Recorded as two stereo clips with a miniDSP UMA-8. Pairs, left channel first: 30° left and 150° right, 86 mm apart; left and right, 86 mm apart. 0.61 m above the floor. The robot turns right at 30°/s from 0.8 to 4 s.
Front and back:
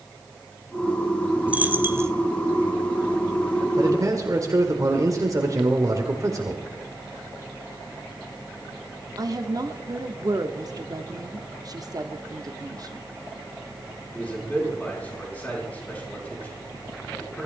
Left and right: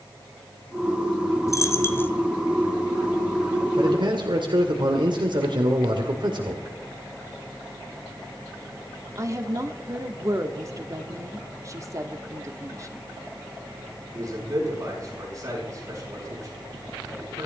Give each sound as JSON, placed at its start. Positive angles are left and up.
{"t": 1.5, "sound": "a dropped coin", "azimuth_deg": 135, "distance_m": 1.1}
{"t": 3.8, "sound": "a man speaking", "azimuth_deg": -110, "distance_m": 1.9}
{"t": 9.2, "sound": "a woman speaking", "azimuth_deg": -125, "distance_m": 1.4}
{"t": 14.1, "sound": "a man speaking", "azimuth_deg": -40, "distance_m": 8.0}